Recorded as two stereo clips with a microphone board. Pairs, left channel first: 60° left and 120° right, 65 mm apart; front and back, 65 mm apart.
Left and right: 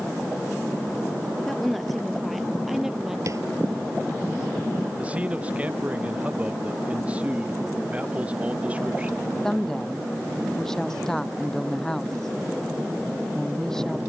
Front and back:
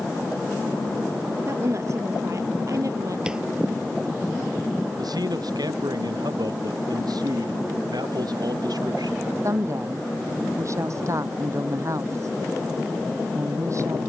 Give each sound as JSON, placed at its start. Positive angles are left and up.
{"t": 1.5, "sound": "a woman speaking", "azimuth_deg": 145}
{"t": 3.3, "sound": "tapping", "azimuth_deg": -105}
{"t": 5.0, "sound": "a man speaking", "azimuth_deg": 170}
{"t": 9.4, "sound": "a woman speaking", "azimuth_deg": 140}